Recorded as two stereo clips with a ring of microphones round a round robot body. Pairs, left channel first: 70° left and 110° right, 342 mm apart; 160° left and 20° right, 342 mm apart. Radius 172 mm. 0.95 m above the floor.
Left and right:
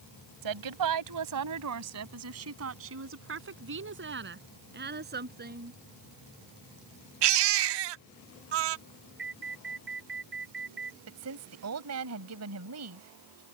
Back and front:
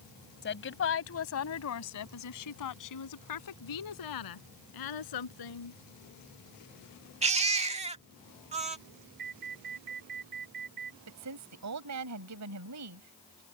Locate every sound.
0.4 s a woman speaking: 140° right; by 5.8 s straight behind
7.2 s a baby crying: 95° right
9.2 s an alarm: 55° right
11.1 s a woman speaking: 65° right